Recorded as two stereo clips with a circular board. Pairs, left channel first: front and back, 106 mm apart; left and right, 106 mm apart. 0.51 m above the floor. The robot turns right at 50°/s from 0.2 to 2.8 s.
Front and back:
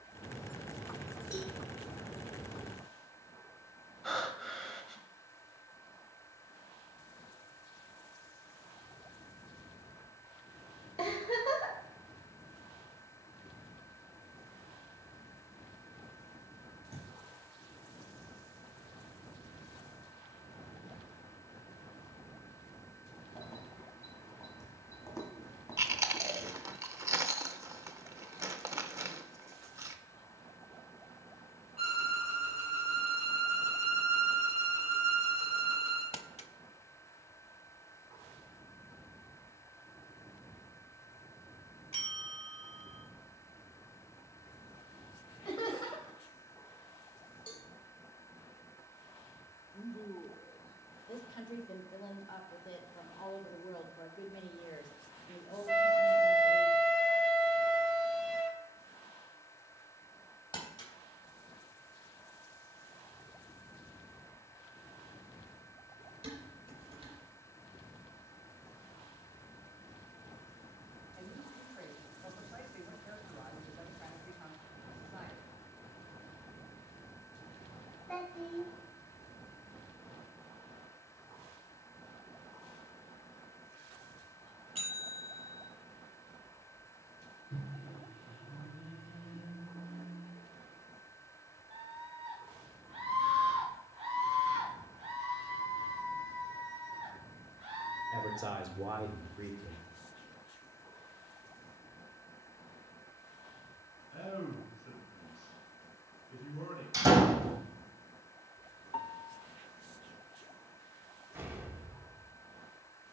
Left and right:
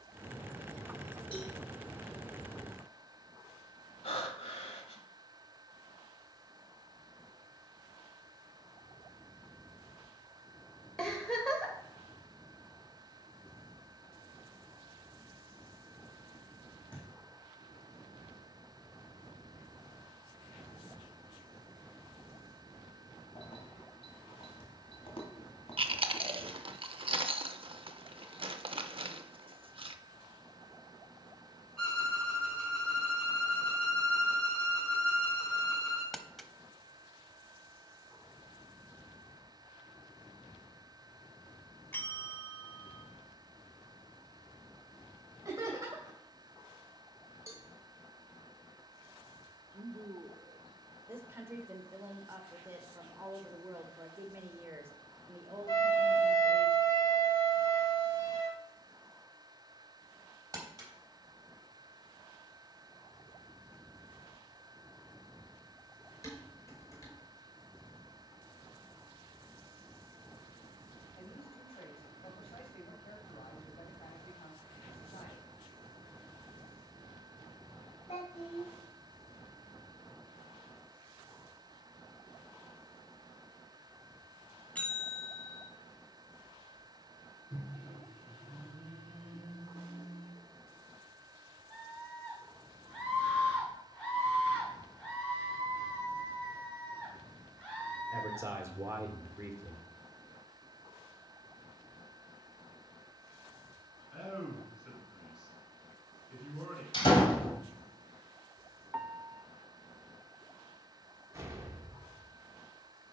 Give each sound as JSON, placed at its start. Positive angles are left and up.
{"t": 1.3, "sound": "a cowbell", "azimuth_deg": 60, "distance_m": 3.0}
{"t": 4.0, "sound": "breathing", "azimuth_deg": 85, "distance_m": 1.4}
{"t": 11.0, "sound": "a giggle", "azimuth_deg": 5, "distance_m": 2.5}
{"t": 16.9, "sound": "a thud", "azimuth_deg": 165, "distance_m": 4.0}
{"t": 23.4, "sound": "keys jangling", "azimuth_deg": 60, "distance_m": 2.5}
{"t": 25.8, "sound": "chewing", "azimuth_deg": -120, "distance_m": 0.6}
{"t": 31.8, "sound": "a violin", "azimuth_deg": 175, "distance_m": 4.5}
{"t": 36.1, "sound": "crumpling", "azimuth_deg": 0, "distance_m": 0.7}
{"t": 41.9, "sound": "a bell", "azimuth_deg": 160, "distance_m": 0.9}
{"t": 45.5, "sound": "laughter", "azimuth_deg": -35, "distance_m": 3.0}
{"t": 47.5, "sound": "a cowbell", "azimuth_deg": -30, "distance_m": 1.9}
{"t": 49.7, "sound": "a woman speaking", "azimuth_deg": -70, "distance_m": 1.1}
{"t": 51.1, "sound": "a woman speaking", "azimuth_deg": -30, "distance_m": 1.6}
{"t": 55.7, "sound": "a flute", "azimuth_deg": 100, "distance_m": 1.6}
{"t": 60.5, "sound": "crumpling", "azimuth_deg": -35, "distance_m": 3.0}
{"t": 66.2, "sound": "dishes clattering", "azimuth_deg": 150, "distance_m": 5.0}
{"t": 71.2, "sound": "a man speaking", "azimuth_deg": 100, "distance_m": 3.0}
{"t": 78.1, "sound": "a child speaking", "azimuth_deg": 80, "distance_m": 2.5}
{"t": 84.8, "sound": "a bell", "azimuth_deg": 165, "distance_m": 1.3}
{"t": 87.5, "sound": "a microwave", "azimuth_deg": -20, "distance_m": 4.0}
{"t": 91.7, "sound": "a scream", "azimuth_deg": 165, "distance_m": 3.5}
{"t": 98.1, "sound": "a man speaking", "azimuth_deg": -145, "distance_m": 1.7}
{"t": 104.1, "sound": "a man speaking", "azimuth_deg": -5, "distance_m": 5.0}
{"t": 106.9, "sound": "a door slam", "azimuth_deg": 125, "distance_m": 2.0}
{"t": 108.9, "sound": "a piano", "azimuth_deg": -20, "distance_m": 0.8}
{"t": 111.3, "sound": "an explosion", "azimuth_deg": -125, "distance_m": 1.2}